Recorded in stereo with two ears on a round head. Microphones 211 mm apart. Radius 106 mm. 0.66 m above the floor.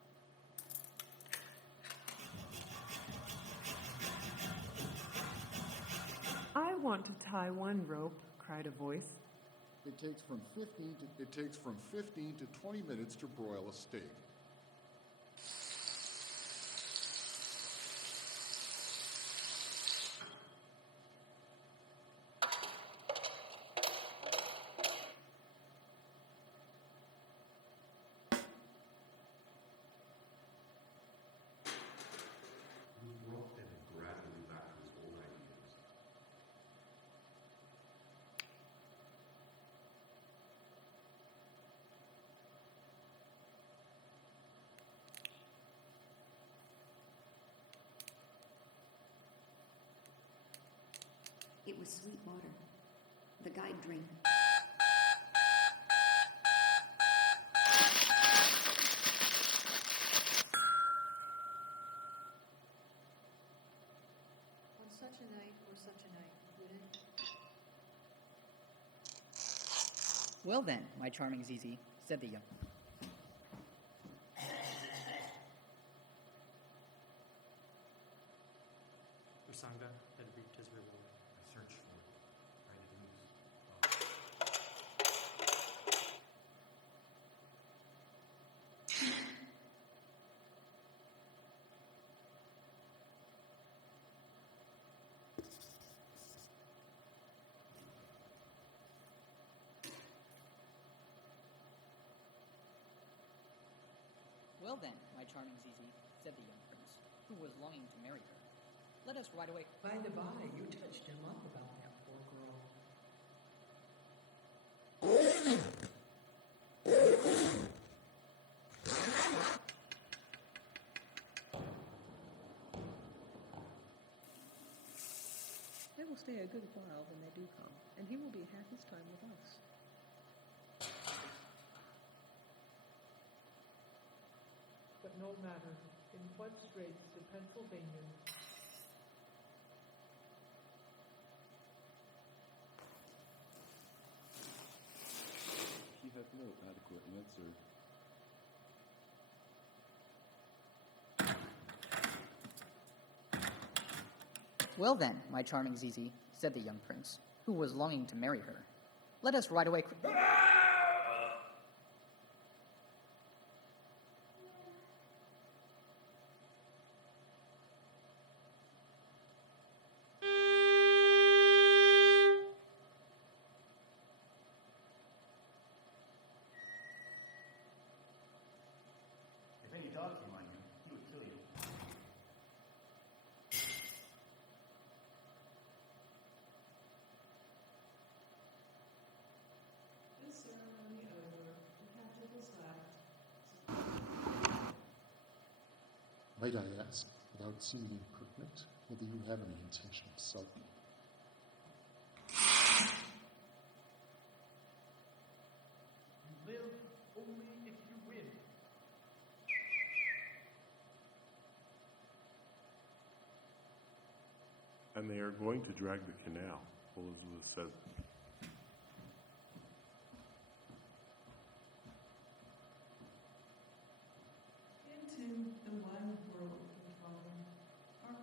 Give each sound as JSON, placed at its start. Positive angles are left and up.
{"t": 0.6, "sound": "keys jangling", "side_deg": 50, "distance_m": 0.8}
{"t": 2.2, "sound": "sawing", "side_deg": -35, "distance_m": 6.5}
{"t": 6.5, "sound": "a woman speaking", "side_deg": -10, "distance_m": 0.9}
{"t": 9.8, "sound": "a man speaking", "side_deg": -20, "distance_m": 1.1}
{"t": 11.2, "sound": "a man speaking", "side_deg": 0, "distance_m": 1.4}
{"t": 15.4, "sound": "frying", "side_deg": -40, "distance_m": 4.5}
{"t": 20.2, "sound": "a piano", "side_deg": -45, "distance_m": 4.5}
{"t": 22.4, "sound": "a dropped coin", "side_deg": -25, "distance_m": 1.1}
{"t": 28.3, "sound": "a snare drum", "side_deg": -55, "distance_m": 0.7}
{"t": 31.6, "sound": "crushing", "side_deg": 50, "distance_m": 1.7}
{"t": 33.0, "sound": "a man speaking", "side_deg": -50, "distance_m": 8.5}
{"t": 38.4, "sound": "a finger snap", "side_deg": 55, "distance_m": 0.8}
{"t": 44.8, "sound": "a pop", "side_deg": -40, "distance_m": 0.9}
{"t": 51.7, "sound": "a woman speaking", "side_deg": 35, "distance_m": 1.6}
{"t": 54.2, "sound": "an alarm clock", "side_deg": 50, "distance_m": 1.0}
{"t": 57.6, "sound": "crumpling", "side_deg": 5, "distance_m": 0.7}
{"t": 60.5, "sound": "a chime", "side_deg": -10, "distance_m": 1.7}
{"t": 64.8, "sound": "a woman speaking", "side_deg": -40, "distance_m": 2.5}
{"t": 66.9, "sound": "cutlery clinking", "side_deg": -55, "distance_m": 1.0}
{"t": 69.0, "sound": "tearing paper", "side_deg": -70, "distance_m": 1.0}
{"t": 70.4, "sound": "a man speaking", "side_deg": -35, "distance_m": 0.6}
{"t": 72.5, "sound": "footsteps", "side_deg": 60, "distance_m": 1.2}
{"t": 74.3, "sound": "a cough", "side_deg": 35, "distance_m": 5.5}
{"t": 79.5, "sound": "a man speaking", "side_deg": 60, "distance_m": 2.0}
{"t": 81.4, "sound": "a man speaking", "side_deg": 75, "distance_m": 3.5}
{"t": 83.8, "sound": "a dropped coin", "side_deg": 25, "distance_m": 0.6}
{"t": 88.9, "sound": "a gasp", "side_deg": -65, "distance_m": 4.5}
{"t": 95.4, "sound": "writing", "side_deg": 50, "distance_m": 0.6}
{"t": 97.7, "sound": "keys jangling", "side_deg": -30, "distance_m": 6.5}
{"t": 104.6, "sound": "a man speaking", "side_deg": 25, "distance_m": 1.2}
{"t": 109.8, "sound": "a woman speaking", "side_deg": -45, "distance_m": 3.5}
{"t": 115.0, "sound": "a zipper", "side_deg": 45, "distance_m": 0.6}
{"t": 119.7, "sound": "ticking", "side_deg": -40, "distance_m": 1.1}
{"t": 121.5, "sound": "a gunshot", "side_deg": -20, "distance_m": 3.5}
{"t": 124.2, "sound": "a running tap", "side_deg": 80, "distance_m": 1.7}
{"t": 126.0, "sound": "a woman speaking", "side_deg": -45, "distance_m": 1.1}
{"t": 130.8, "sound": "crushing", "side_deg": 20, "distance_m": 3.0}
{"t": 135.0, "sound": "a woman speaking", "side_deg": 5, "distance_m": 2.5}
{"t": 138.3, "sound": "cutlery clinking", "side_deg": -40, "distance_m": 7.0}
{"t": 142.8, "sound": "footsteps", "side_deg": 60, "distance_m": 9.0}
{"t": 145.9, "sound": "a man speaking", "side_deg": 25, "distance_m": 1.2}
{"t": 151.2, "sound": "a clunk", "side_deg": -50, "distance_m": 1.3}
{"t": 154.8, "sound": "a man speaking", "side_deg": 15, "distance_m": 0.7}
{"t": 160.0, "sound": "a scream", "side_deg": 30, "distance_m": 3.5}
{"t": 164.3, "sound": "a child speaking", "side_deg": -20, "distance_m": 6.5}
{"t": 170.2, "sound": "a violin", "side_deg": -55, "distance_m": 0.6}
{"t": 176.5, "sound": "a squeak", "side_deg": 40, "distance_m": 8.5}
{"t": 179.6, "sound": "a man speaking", "side_deg": 15, "distance_m": 5.5}
{"t": 181.6, "sound": "keys jangling", "side_deg": 75, "distance_m": 3.0}
{"t": 183.5, "sound": "breaking glass", "side_deg": 35, "distance_m": 8.5}
{"t": 190.2, "sound": "a woman speaking", "side_deg": -25, "distance_m": 7.5}
{"t": 193.7, "sound": "a bell", "side_deg": -70, "distance_m": 0.8}
{"t": 196.4, "sound": "a man speaking", "side_deg": -20, "distance_m": 1.4}
{"t": 200.6, "sound": "a splash", "side_deg": -85, "distance_m": 5.0}
{"t": 206.2, "sound": "a man speaking", "side_deg": -5, "distance_m": 4.5}
{"t": 209.5, "sound": "a bird", "side_deg": 0, "distance_m": 3.5}
{"t": 214.9, "sound": "a man speaking", "side_deg": -10, "distance_m": 1.1}
{"t": 217.9, "sound": "footsteps", "side_deg": -25, "distance_m": 0.7}
{"t": 224.8, "sound": "a woman speaking", "side_deg": 40, "distance_m": 6.0}